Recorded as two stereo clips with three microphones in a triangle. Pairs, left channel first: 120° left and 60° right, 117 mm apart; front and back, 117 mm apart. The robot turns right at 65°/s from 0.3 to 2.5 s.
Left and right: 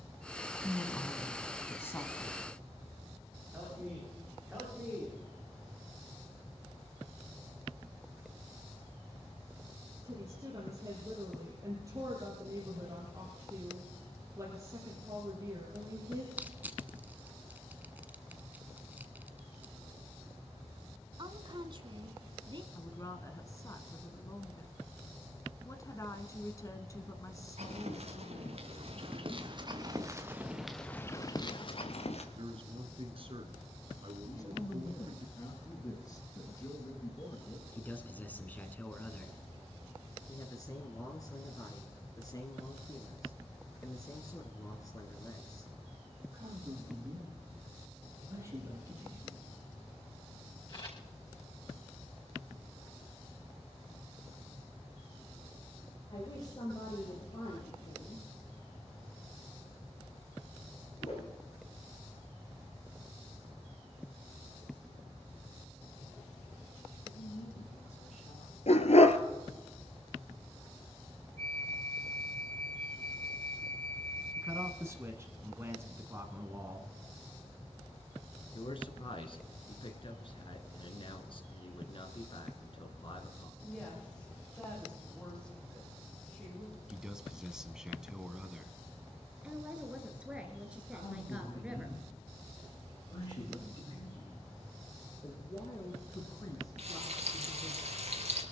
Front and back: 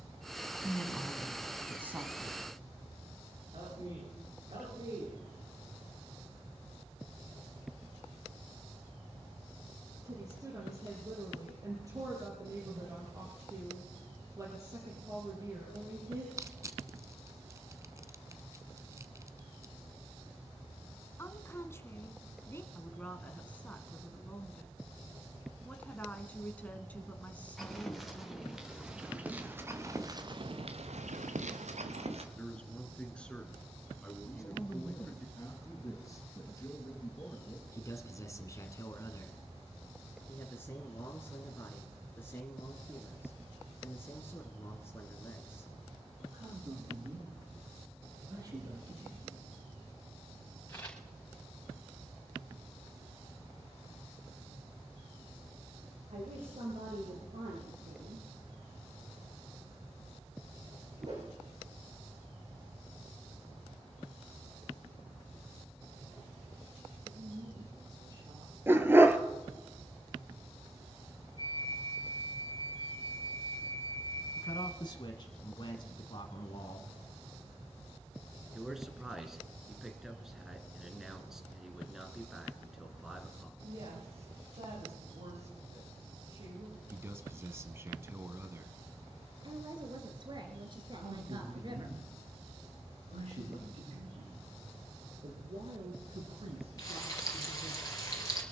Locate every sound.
0.6 s a woman speaking: 55° left, 1.4 m; by 2.4 s 175° left, 1.4 m
3.5 s a man speaking: 145° right, 9 m
10.1 s a woman speaking: 120° right, 5.5 m
16.4 s crushing: 130° right, 0.9 m
21.2 s a woman speaking: 55° right, 1.3 m
22.8 s a woman speaking: 75° left, 1.4 m
27.6 s footsteps: 90° right, 5 m; by 32.3 s 150° left, 2.5 m
32.4 s a man speaking: 80° right, 2.5 m
34.2 s a man speaking: 60° left, 6 m
37.7 s a man speaking: 50° left, 1.8 m
40.3 s a man speaking: 70° left, 2 m
46.3 s a man speaking: 125° right, 6.5 m
50.7 s a camera shutter: 75° left, 5.5 m
56.1 s a woman speaking: 170° left, 4 m
61.0 s a whoosh: 155° left, 7 m
67.0 s a woman speaking: 130° left, 5.5 m
68.7 s a dog barking: 110° left, 1.2 m
71.4 s a flute: 55° left, 4 m
74.4 s a man speaking: 5° right, 1.3 m
78.5 s a man speaking: 95° left, 2.5 m
83.6 s a woman speaking: 155° right, 7 m
86.9 s a man speaking: 140° right, 1.2 m
89.4 s a woman speaking: 140° right, 2.5 m
90.9 s a man speaking: 175° left, 9 m
95.2 s a woman speaking: 175° left, 2.5 m
96.8 s frying: 55° right, 3.5 m